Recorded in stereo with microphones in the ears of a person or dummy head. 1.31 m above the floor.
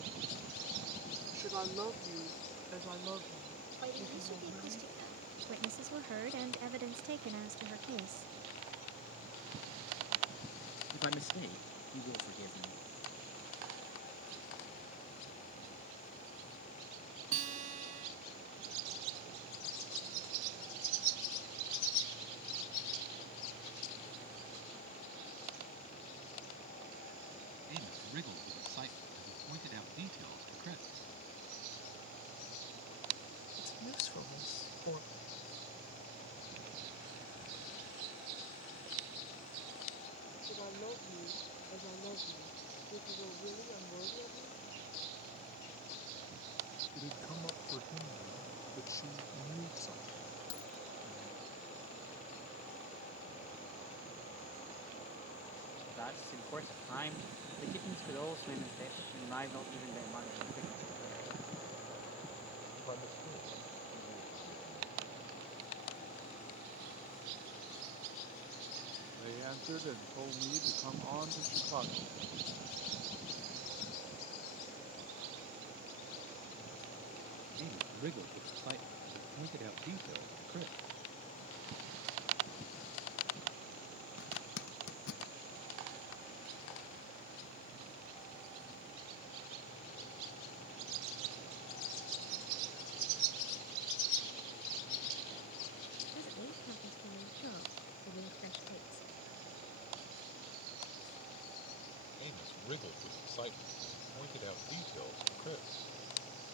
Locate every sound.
1.3 s a woman speaking: 15° right (ahead or behind); by 4.8 s 5° right (ahead or behind)
3.8 s a woman speaking: 80° right
5.5 s a woman speaking: 65° right (ahead or behind)
10.9 s a man speaking: 60° left (ahead or behind)
17.3 s a guitar: 40° right (ahead or behind)
27.7 s a man speaking: 60° right (ahead or behind)
33.6 s a woman speaking: 85° left
40.4 s a woman speaking: 40° left (ahead or behind)
47.0 s a man speaking: 15° left (ahead or behind)
50.5 s a dropped coin: 70° left (ahead or behind)
56.0 s a man speaking: 15° left (ahead or behind)
62.8 s a man speaking: 30° left (ahead or behind)
69.2 s a man speaking: 30° right (ahead or behind)
77.6 s a man speaking: 50° right (ahead or behind)
84.2 s a zipper: 70° left (ahead or behind)
96.2 s a woman speaking: 65° left (ahead or behind)
102.2 s a man speaking: 35° left (ahead or behind)